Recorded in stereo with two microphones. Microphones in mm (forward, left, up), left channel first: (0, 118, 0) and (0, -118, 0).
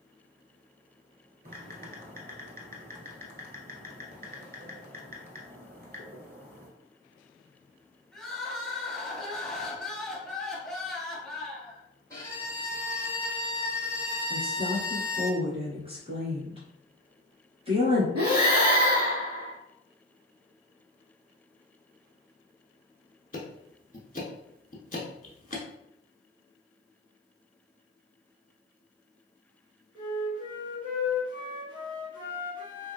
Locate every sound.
1.4 s typing on a keyboard: 40° right (ahead or behind), 0.7 m
8.1 s crying: centre (ahead or behind), 1.1 m
12.1 s a violin: 15° left (ahead or behind), 1.3 m
14.3 s a woman speaking: 25° right (ahead or behind), 2.0 m
18.1 s breathing: 75° right (ahead or behind), 1.1 m
23.3 s ticking: 35° left (ahead or behind), 0.8 m
29.9 s a flute: 20° right (ahead or behind), 1.0 m